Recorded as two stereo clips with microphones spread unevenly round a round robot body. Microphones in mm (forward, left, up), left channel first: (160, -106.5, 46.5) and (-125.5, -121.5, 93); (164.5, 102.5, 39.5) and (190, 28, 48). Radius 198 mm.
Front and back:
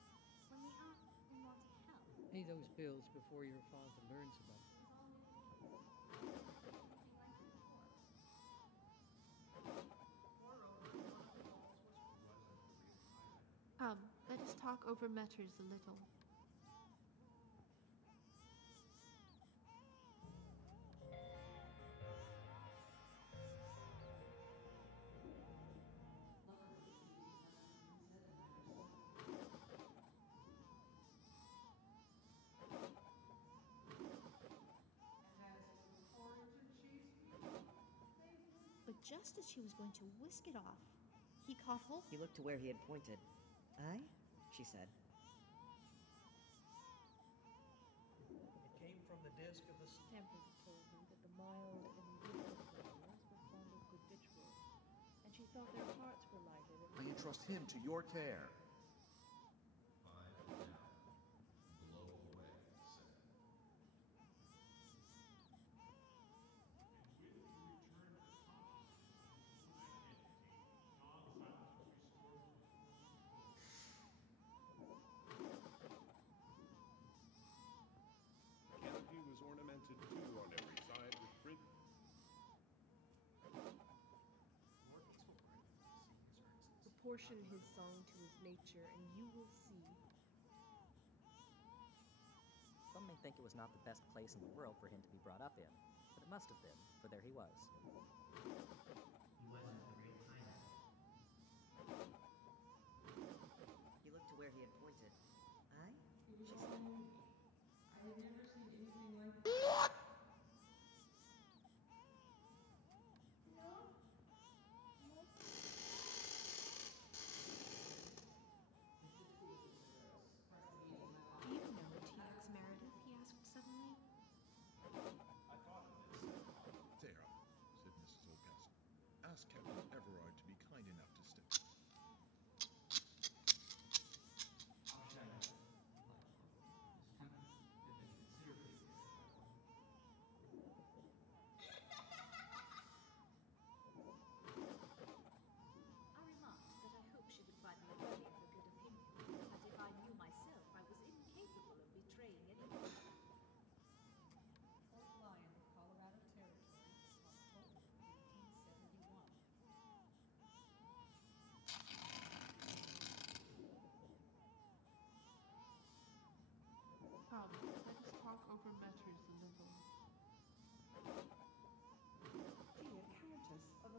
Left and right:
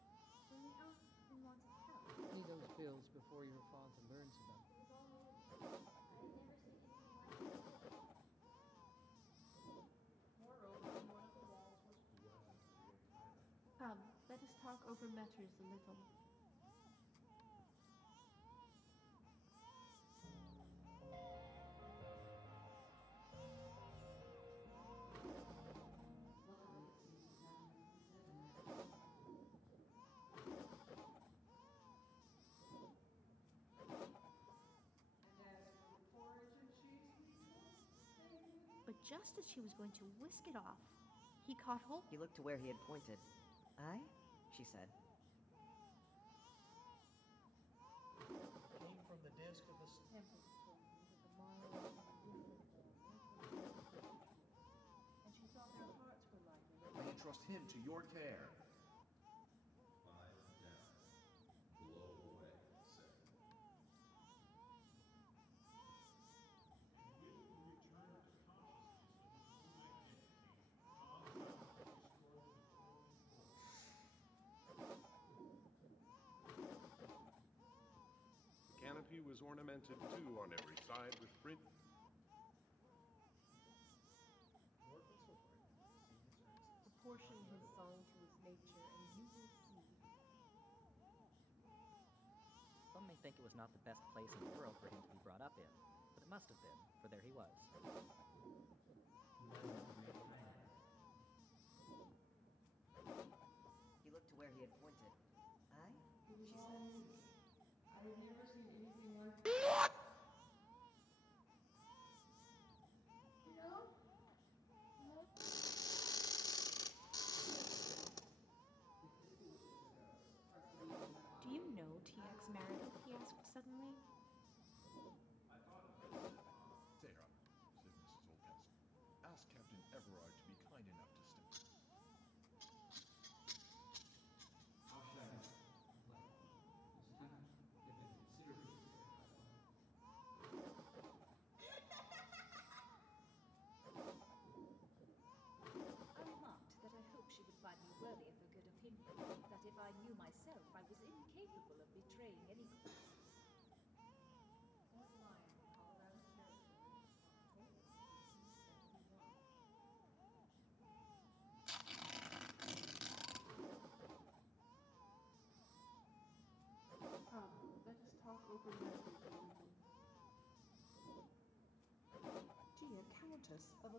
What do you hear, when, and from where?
0.5 s a woman speaking: 145° left, 1.1 m
2.3 s a man speaking: 40° right, 0.8 m
4.7 s a woman speaking: 145° left, 2.5 m
10.4 s a woman speaking: 155° right, 3.5 m
12.1 s a man speaking: 160° right, 2.5 m
13.8 s a woman speaking: 160° right, 0.6 m
20.2 s a piano: 45° right, 3 m
26.4 s a woman speaking: 175° right, 5.5 m
35.2 s a woman speaking: 145° left, 5.5 m
38.9 s a woman speaking: straight ahead, 0.9 m
42.1 s a man speaking: 135° left, 0.5 m
48.6 s a man speaking: 50° right, 3 m
50.1 s a woman speaking: 110° right, 1.5 m
57.0 s a man speaking: 95° right, 1.5 m
60.0 s a man speaking: 150° right, 7 m
66.9 s a man speaking: 135° left, 7 m
73.5 s tearing paper: 150° left, 8 m
78.7 s a man speaking: 45° left, 1.1 m
80.6 s tapping: 55° right, 2.5 m
84.8 s a man speaking: 175° right, 1.9 m
86.8 s a woman speaking: 125° right, 0.9 m
92.9 s a man speaking: 25° right, 0.5 m
99.4 s a man speaking: 135° left, 8.5 m
104.0 s a man speaking: 175° left, 1.2 m
106.3 s a woman speaking: 130° left, 8 m
109.5 s a shout: 10° left, 0.6 m
113.5 s a child speaking: 75° left, 0.8 m
115.4 s crushing: 85° left, 1.5 m
119.0 s a man speaking: 150° right, 5.5 m
121.4 s a woman speaking: 10° left, 1.7 m
125.5 s a man speaking: 105° right, 5.5 m
127.0 s a man speaking: 170° right, 0.7 m
131.5 s scissors: 145° right, 0.5 m
134.9 s a man speaking: 150° left, 7 m
141.6 s laughter: 15° right, 3 m
146.1 s a woman speaking: 35° right, 2.5 m
152.8 s cutlery clinking: 145° right, 3 m
154.9 s a woman speaking: 105° right, 5 m
161.7 s tearing paper: 10° left, 1.7 m
167.3 s a woman speaking: 175° right, 1.0 m
172.8 s a woman speaking: 100° left, 1.4 m